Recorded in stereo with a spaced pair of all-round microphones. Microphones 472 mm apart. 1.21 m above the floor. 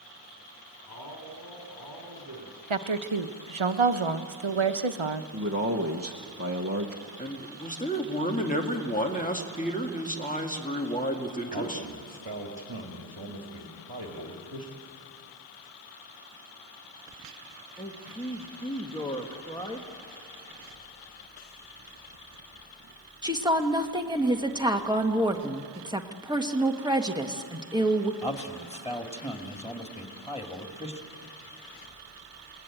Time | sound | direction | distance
0.9 | a man speaking | 45° right (ahead or behind) | 4 m
2.7 | a woman speaking | 80° right | 0.9 m
5.3 | a man speaking | 30° right (ahead or behind) | 1.2 m
7.2 | a man speaking | 15° left (ahead or behind) | 2 m
11.5 | a man speaking | 50° right (ahead or behind) | 2 m
17.8 | a man speaking | 10° left (ahead or behind) | 1.6 m
23.2 | a woman speaking | 10° right (ahead or behind) | 1.3 m
28.2 | a man speaking | 15° left (ahead or behind) | 2 m